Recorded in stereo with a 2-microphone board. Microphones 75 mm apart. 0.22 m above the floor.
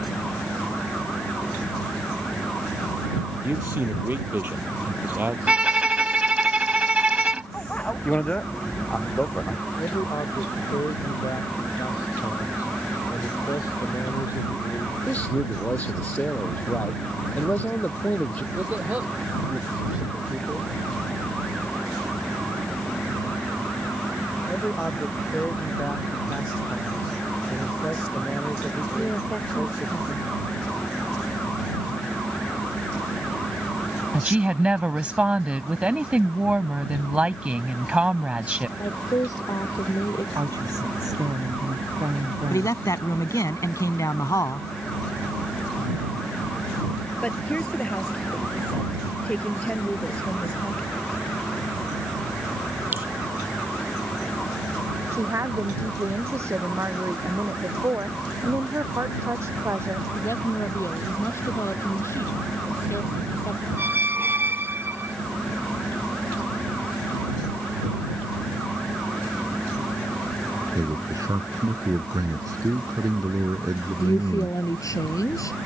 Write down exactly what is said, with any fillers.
You've seen a great vision. Desire. You want to do it? Uh, go for it. Every object serves you back from time to time and requests the manners of the age. This knew the voice of the sailor was right and was on the point of... What the hell? Is it computer? Every object serves you back from past times and requests the manners of the age. Yeah, that's close enough. She had never responded with anything warmer than liking and comradeship. At first act of me, it's Arthur staring and crying. But he left that room again and came down the hall. But here's to the housekeeping, he said, taking ten rubles from his pocket. She had been deeply interested in Marguerite a minute before, and in her heart-touched pleasure, the yet revealed was much developed in the heat and scarcely perceptible. They were perceptible to a glance, still cutting the lower edge of the moon. Do you feel any change?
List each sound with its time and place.
3.4 s a man speaking: 25° right (ahead or behind)
5.5 s a violin: 15° right (ahead or behind)
7.5 s a bicycle bell: 20° left (ahead or behind)
9.8 s a man speaking: 55° left (ahead or behind)
15.1 s a man speaking: 20° left (ahead or behind)
18.5 s a man speaking: 20° right (ahead or behind)
24.5 s a man speaking: 15° left (ahead or behind)
28.9 s a woman speaking: 10° left (ahead or behind)
34.1 s a woman speaking: 15° right (ahead or behind)
38.8 s a woman speaking: 55° left (ahead or behind)
40.4 s a woman speaking: 55° right (ahead or behind)
42.5 s a man speaking: 45° left (ahead or behind)
47.2 s a woman speaking: 15° left (ahead or behind)
52.9 s dripping: 25° right (ahead or behind)
55.1 s a woman speaking: 35° right (ahead or behind)
60.1 s a woman speaking: 35° left (ahead or behind)
63.8 s a squeak: 30° right (ahead or behind)
70.8 s a man speaking: 50° right (ahead or behind)
74.0 s a woman speaking: 50° left (ahead or behind)